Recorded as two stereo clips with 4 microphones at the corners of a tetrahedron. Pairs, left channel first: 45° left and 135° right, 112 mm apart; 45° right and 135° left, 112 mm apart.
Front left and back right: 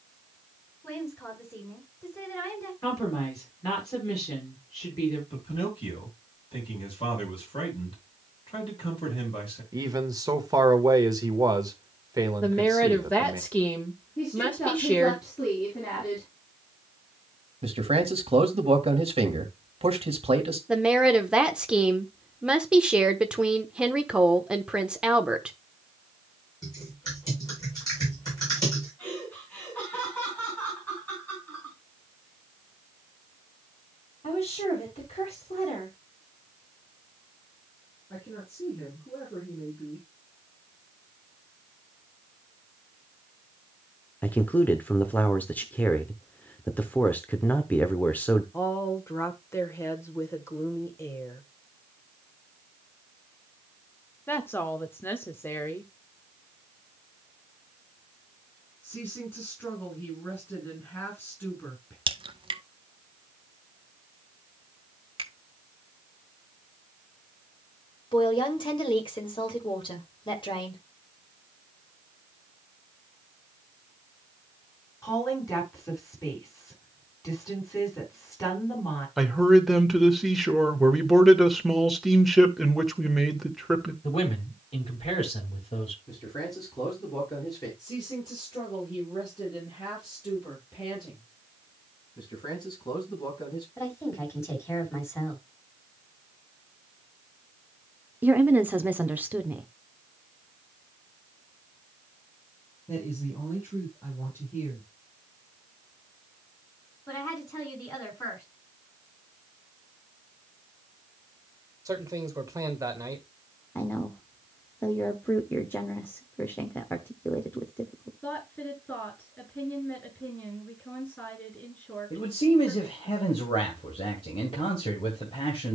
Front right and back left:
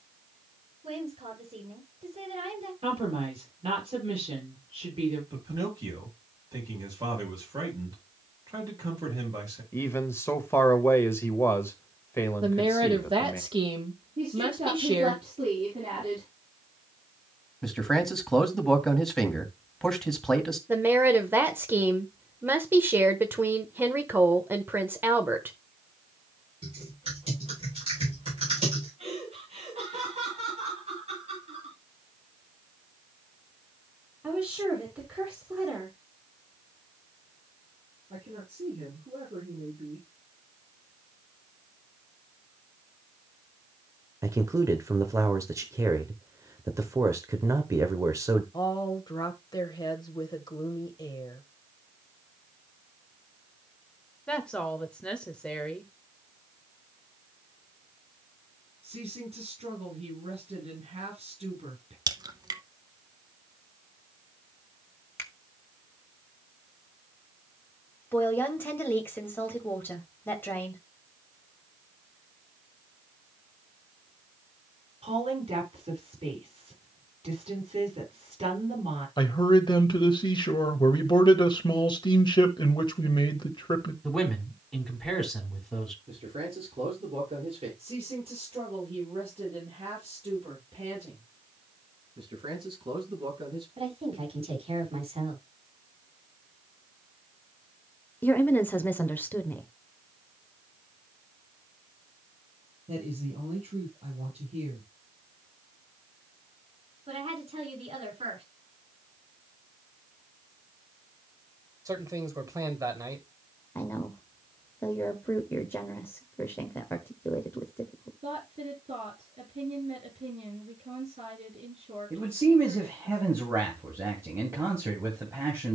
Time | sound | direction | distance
0.8 | a woman speaking | 115° left | 4.5 m
2.8 | a woman speaking | 100° left | 7.5 m
5.3 | a man speaking | 85° left | 5.5 m
9.7 | a man speaking | 100° right | 1.4 m
12.4 | a woman speaking | 120° left | 1.7 m
14.2 | a woman speaking | 100° left | 5.5 m
17.6 | a man speaking | 130° right | 1.8 m
20.7 | a woman speaking | 160° left | 1.1 m
26.6 | typing on a keyboard | 100° left | 8 m
29.0 | laughter | 120° left | 4.5 m
34.2 | a woman speaking | 60° left | 4 m
38.1 | a man speaking | 115° left | 6.5 m
44.2 | a man speaking | 110° left | 0.8 m
48.5 | a woman speaking | 10° right | 1.3 m
54.3 | a woman speaking | 15° left | 0.8 m
58.8 | a woman speaking | 115° left | 6.5 m
62.1 | a crack | 175° right | 0.7 m
65.2 | a finger snap | 110° right | 1.6 m
68.1 | a woman speaking | 20° left | 2.0 m
75.0 | a woman speaking | 105° left | 5 m
79.2 | a man speaking | 45° right | 1.3 m
84.0 | a man speaking | 40° left | 3.5 m
86.1 | a man speaking | 100° left | 6.5 m
87.8 | a woman speaking | 100° left | 8.5 m
92.2 | a man speaking | 95° left | 3.5 m
93.8 | a woman speaking | 110° left | 3.5 m
98.2 | a woman speaking | 85° right | 0.8 m
102.9 | a woman speaking | 115° left | 8.5 m
107.1 | a woman speaking | 105° left | 4.5 m
111.8 | a man speaking | straight behind | 1.7 m
113.8 | a woman speaking | 5° right | 0.9 m
118.2 | a woman speaking | 120° left | 5.5 m
122.1 | a man speaking | 70° left | 2 m